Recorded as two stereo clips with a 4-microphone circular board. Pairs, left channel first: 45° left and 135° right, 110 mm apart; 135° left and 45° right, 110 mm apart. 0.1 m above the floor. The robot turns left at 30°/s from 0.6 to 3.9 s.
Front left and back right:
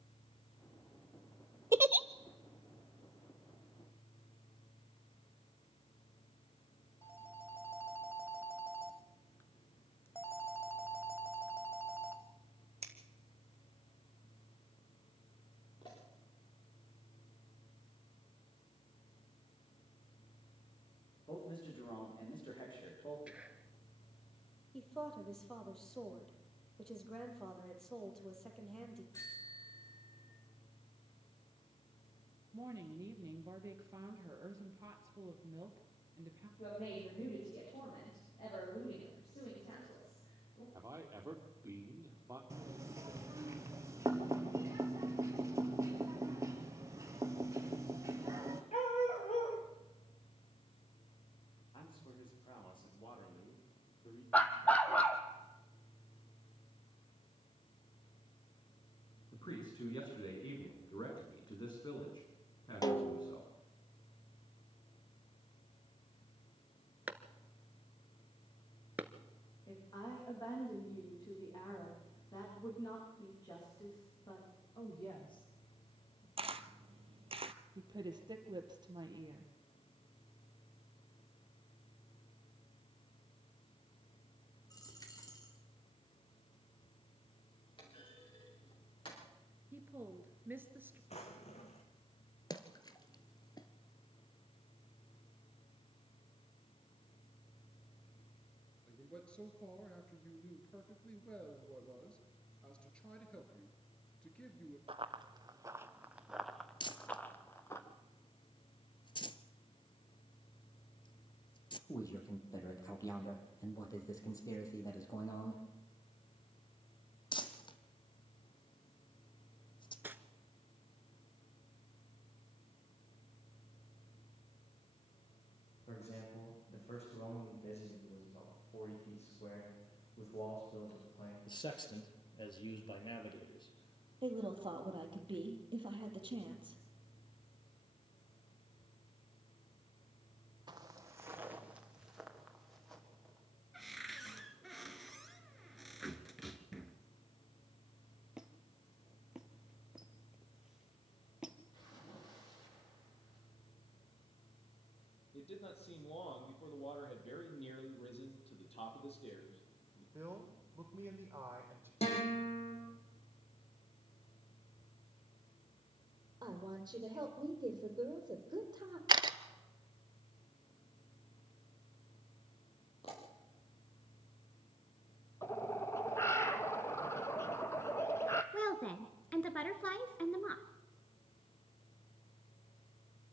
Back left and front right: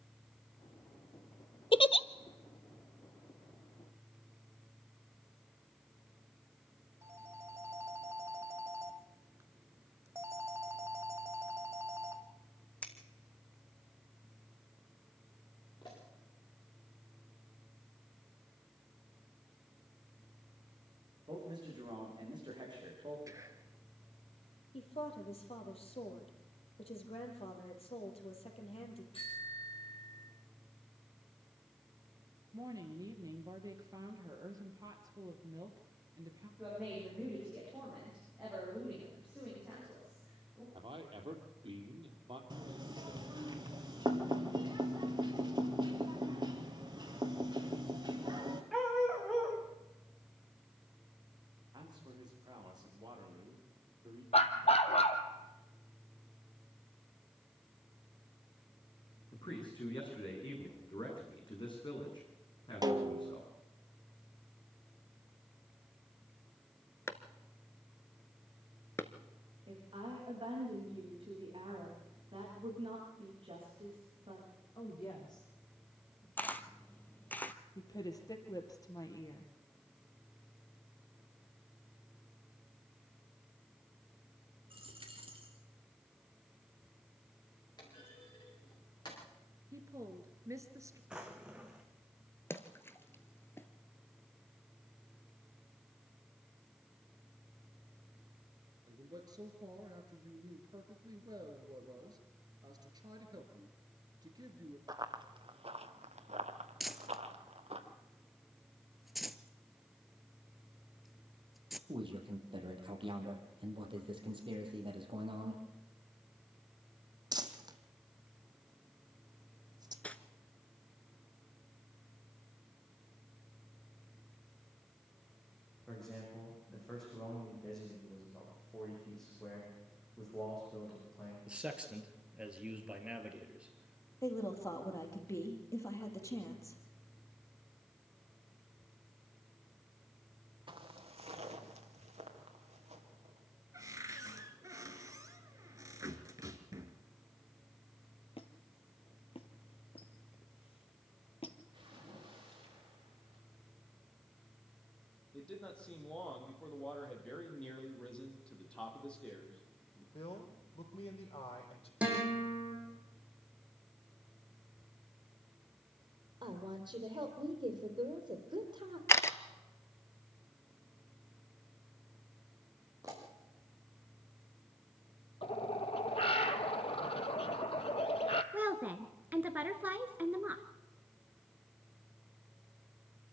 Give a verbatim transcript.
Both Mister Jerome and Mister Heckscher told me. He thought of his father's sword, which his grandfather had sold to a second-hand dealer. Morning and evening, Barbaik found her earthen pots full of milk and a pound. You have made your nudity a torment, ever eluding and pursuing Tantalus. Have I ever been but... As for his prowess at Waterloo, the re The priest who yesterday evening directed me to this village has told himself. If I abandoned you to the Arab, that would not be justice, but... Oh, yes. He put his thick lips to my ear. He pulled, missed the str- I went so far after you knew perfectly well who I was, as to try to help you, to give you a... Who is your confederate out yonder, and what is this conspiracy that is going on? For example, the first Roman we visited was about forty feet square, with walls built of plank. Sextant, as used by navigators. They little thought what I could be, if I had the chance. It did not seem long before the water had very nearly risen to the top of the stairs. Bill, look me in the eye and... I want you to help me give the girls a good time. Well then, and the butterflies and the moths.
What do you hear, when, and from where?
1.7 s a giggle: 160° left, 0.5 m; by 2.0 s 150° left, 0.5 m
7.0 s a phone ringing: 5° right, 0.8 m
12.8 s scissors: 150° right, 1.8 m
15.8 s a pop: 85° left, 8.5 m
21.3 s a man speaking: 5° left, 8 m
23.3 s whispering: 65° right, 1.2 m
24.7 s a woman speaking: 130° left, 3.5 m
29.1 s a bicycle bell: 100° left, 6 m
32.5 s a woman speaking: 85° right, 2 m
36.6 s a woman speaking: 35° left, 8 m
40.7 s a man speaking: 75° right, 3 m
42.5 s knocking: 80° right, 1.7 m
48.7 s a dog barking: 45° left, 4.5 m
51.7 s a man speaking: 5° left, 6 m
54.3 s a dog barking: 120° left, 1.3 m
59.3 s a man speaking: 90° left, 8.5 m
62.8 s a snare drum: straight ahead, 1.0 m
67.1 s a clap: 165° left, 1.0 m
69.7 s a woman speaking: 5° right, 8.5 m
74.8 s a woman speaking: 85° left, 5.5 m
76.4 s a camera shutter: 150° right, 0.8 m
77.8 s a woman speaking: 175° right, 2.5 m
84.7 s a dropped coin: 10° right, 2.5 m
87.8 s a clunk: 85° left, 6 m
89.7 s a woman speaking: 80° right, 1.5 m
91.1 s a drawer: 35° left, 2 m
92.5 s a splash: 75° left, 1.1 m
98.9 s a man speaking: 30° right, 2 m
104.9 s running footsteps: 100° right, 1.4 m; by 107.8 s 20° right, 2.5 m
106.8 s crumpling: 45° left, 0.7 m
111.9 s a man speaking: 10° right, 3.5 m
117.3 s crumpling: 5° left, 1.1 m
120.0 s cutlery clinking: 170° right, 0.7 m
125.9 s a man speaking: 50° left, 6 m
131.5 s a man speaking: 30° left, 2 m
134.2 s a woman speaking: 165° right, 2.5 m
140.7 s footsteps: 85° right, 1.7 m; by 143.4 s 35° right, 4 m
143.7 s a cupboard door: 45° right, 1.1 m
148.4 s a squeak: 145° left, 1.2 m
151.7 s a splash: straight ahead, 9.5 m
155.3 s a man speaking: 55° left, 3.5 m
160.1 s a man speaking: 155° left, 4.5 m
162.0 s a guitar: 30° left, 5.5 m
166.4 s a woman speaking: 80° right, 3 m
169.1 s a camera shutter: 165° right, 0.6 m
173.0 s a pop: 20° left, 5.5 m
175.4 s a bird: 110° left, 0.8 m
178.5 s a woman speaking: 5° right, 1.1 m